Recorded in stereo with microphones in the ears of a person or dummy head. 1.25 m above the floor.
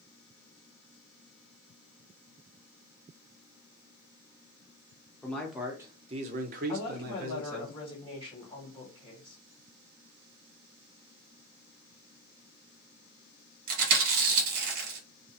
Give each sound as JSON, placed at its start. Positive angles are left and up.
{"t": 5.2, "sound": "a man speaking", "side_deg": 5, "distance_m": 0.7}
{"t": 6.7, "sound": "a woman speaking", "side_deg": 15, "distance_m": 1.5}
{"t": 13.7, "sound": "chewing", "side_deg": -55, "distance_m": 1.3}